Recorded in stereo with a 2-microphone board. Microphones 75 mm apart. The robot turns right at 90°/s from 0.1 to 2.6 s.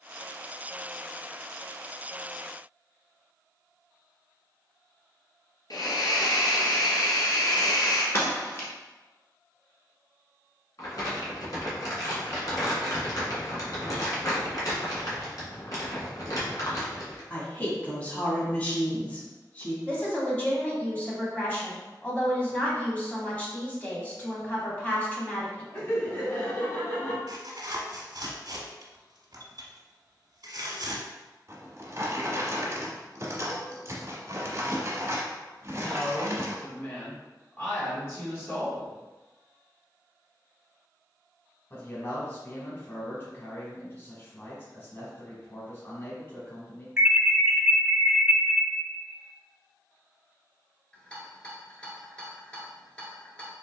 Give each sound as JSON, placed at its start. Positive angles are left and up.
{"t": 5.7, "sound": "a hiss", "side_deg": 70, "distance_m": 0.9}
{"t": 8.2, "sound": "breaking glass", "side_deg": 40, "distance_m": 1.2}
{"t": 10.8, "sound": "crumpling", "side_deg": 55, "distance_m": 1.6}
{"t": 17.3, "sound": "a woman speaking", "side_deg": 20, "distance_m": 1.5}
{"t": 19.9, "sound": "a woman speaking", "side_deg": 20, "distance_m": 1.2}
{"t": 25.7, "sound": "laughter", "side_deg": 45, "distance_m": 1.7}
{"t": 27.3, "sound": "tearing paper", "side_deg": -65, "distance_m": 0.8}
{"t": 31.5, "sound": "a drawer", "side_deg": -40, "distance_m": 1.0}
{"t": 35.7, "sound": "a man speaking", "side_deg": 35, "distance_m": 1.9}
{"t": 41.7, "sound": "a man speaking", "side_deg": 30, "distance_m": 1.4}
{"t": 47.0, "sound": "an alarm", "side_deg": -10, "distance_m": 0.8}
{"t": 50.9, "sound": "a rattle", "side_deg": 15, "distance_m": 0.8}